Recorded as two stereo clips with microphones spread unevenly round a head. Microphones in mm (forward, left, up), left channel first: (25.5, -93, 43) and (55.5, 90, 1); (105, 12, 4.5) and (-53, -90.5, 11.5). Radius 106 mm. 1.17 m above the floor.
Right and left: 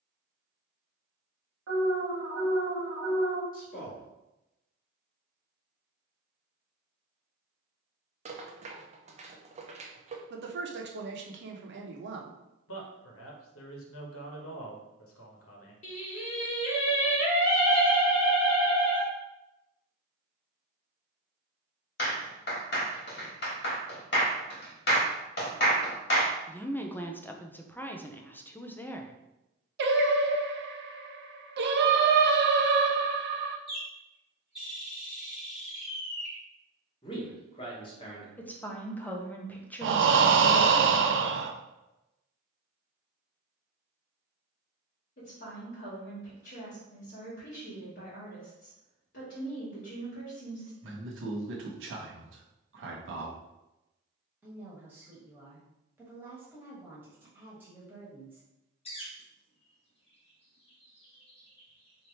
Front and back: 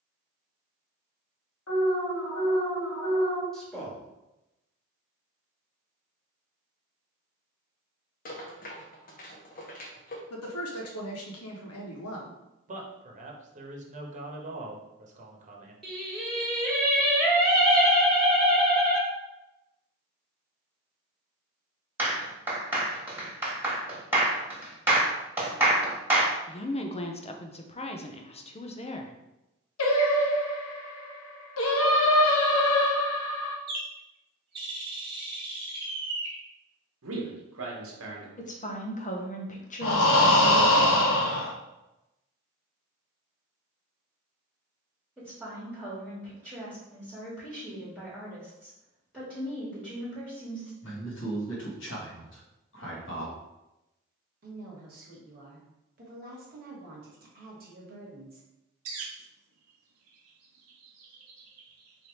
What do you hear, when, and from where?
1.7 s an alarm: 60° left, 1.2 m
3.5 s a man speaking: 55° right, 1.8 m
8.2 s a rattle: 60° left, 0.8 m
10.3 s a woman speaking: 55° left, 0.9 m
12.7 s a man speaking: 95° right, 1.1 m
15.8 s singing: 55° right, 1.6 m
22.0 s a clap: 70° right, 1.7 m
26.5 s a woman speaking: 10° right, 0.6 m
29.8 s singing: 45° left, 0.6 m
33.7 s a bird: 175° left, 1.2 m
37.0 s a man speaking: 170° right, 1.1 m
38.4 s a woman speaking: 10° right, 0.9 m
39.8 s breathing: 65° left, 0.5 m
45.2 s a woman speaking: 65° right, 1.5 m
50.8 s a man speaking: 70° left, 1.3 m
54.4 s a woman speaking: 160° left, 1.2 m
58.9 s a bird: 165° right, 0.7 m